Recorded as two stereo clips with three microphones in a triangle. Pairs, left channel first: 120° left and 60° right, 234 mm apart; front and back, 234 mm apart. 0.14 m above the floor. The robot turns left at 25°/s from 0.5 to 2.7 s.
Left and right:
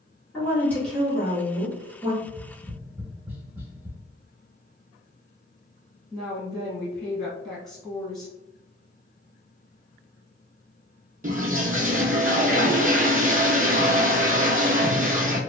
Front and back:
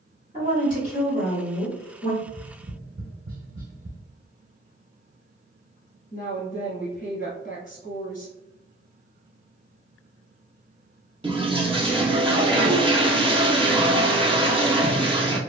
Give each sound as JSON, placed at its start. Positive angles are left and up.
{"t": 0.3, "sound": "a woman speaking", "azimuth_deg": 45, "distance_m": 1.9}
{"t": 2.2, "sound": "tapping", "azimuth_deg": -125, "distance_m": 1.1}
{"t": 6.1, "sound": "a woman speaking", "azimuth_deg": 35, "distance_m": 1.7}
{"t": 11.2, "sound": "a toilet flushing", "azimuth_deg": -110, "distance_m": 0.6}